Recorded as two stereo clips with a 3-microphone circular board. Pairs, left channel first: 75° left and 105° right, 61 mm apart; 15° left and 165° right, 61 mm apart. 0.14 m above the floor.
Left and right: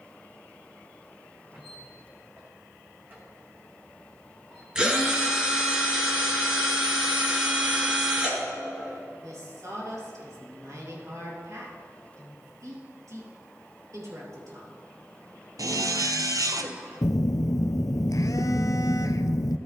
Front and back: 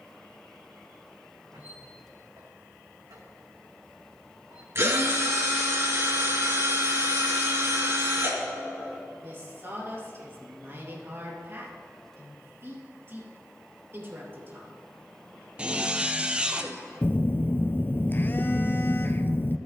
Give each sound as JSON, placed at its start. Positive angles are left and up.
{"t": 1.5, "sound": "a squeak", "azimuth_deg": -160, "distance_m": 3.0}
{"t": 4.8, "sound": "a drill", "azimuth_deg": -175, "distance_m": 2.0}
{"t": 9.2, "sound": "a woman speaking", "azimuth_deg": -120, "distance_m": 3.0}
{"t": 15.6, "sound": "a zipper", "azimuth_deg": -95, "distance_m": 0.6}
{"t": 17.0, "sound": "a phone buzzing", "azimuth_deg": 70, "distance_m": 0.5}